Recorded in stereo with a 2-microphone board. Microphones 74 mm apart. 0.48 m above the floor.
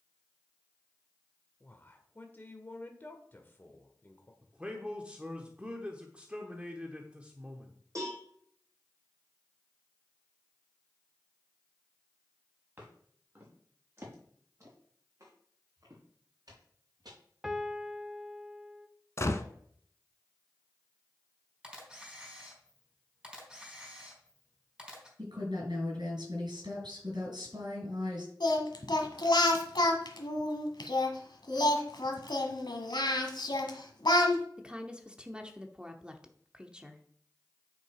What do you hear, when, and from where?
1.6 s a man speaking: 25° left (ahead or behind), 1.3 m
4.4 s a man speaking: 15° right (ahead or behind), 1.0 m
8.0 s a cowbell: 40° right (ahead or behind), 4.5 m
12.8 s footsteps: 25° right (ahead or behind), 6.5 m; by 17.2 s 60° right (ahead or behind), 6 m
17.4 s a piano: 5° right (ahead or behind), 0.6 m
19.2 s a gunshot: 40° left (ahead or behind), 1.0 m
21.6 s a camera shutter: 10° right (ahead or behind), 3.5 m
25.2 s a woman speaking: 75° right (ahead or behind), 5.5 m
28.4 s singing: 85° left, 1.6 m
34.6 s a woman speaking: 15° right (ahead or behind), 0.8 m